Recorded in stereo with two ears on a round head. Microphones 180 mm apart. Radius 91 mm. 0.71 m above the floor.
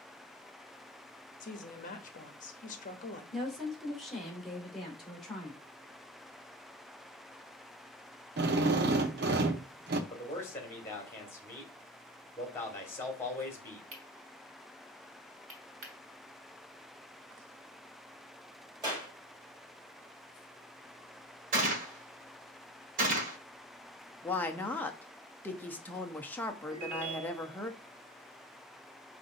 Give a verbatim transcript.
It's easily matchbox. He struck a light. No sentiment of shame gave a damp to her triumph. For the worst enemy thou canst meet, wilt thou thyself always be. Why not? Dickie's tone was sharper than I had ever heard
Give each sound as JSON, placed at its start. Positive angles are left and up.
{"t": 1.4, "sound": "a woman speaking", "side_deg": 40, "distance_m": 0.9}
{"t": 3.3, "sound": "a woman speaking", "side_deg": 0, "distance_m": 2.0}
{"t": 8.4, "sound": "a drill", "side_deg": -55, "distance_m": 0.7}
{"t": 10.1, "sound": "a man speaking", "side_deg": 15, "distance_m": 1.8}
{"t": 13.9, "sound": "cutlery clinking", "side_deg": -40, "distance_m": 1.8}
{"t": 18.8, "sound": "a clap", "side_deg": -20, "distance_m": 3.0}
{"t": 21.5, "sound": "a gunshot", "side_deg": -40, "distance_m": 1.1}
{"t": 24.2, "sound": "a woman speaking", "side_deg": 10, "distance_m": 0.7}
{"t": 26.7, "sound": "a ringtone", "side_deg": -40, "distance_m": 1.8}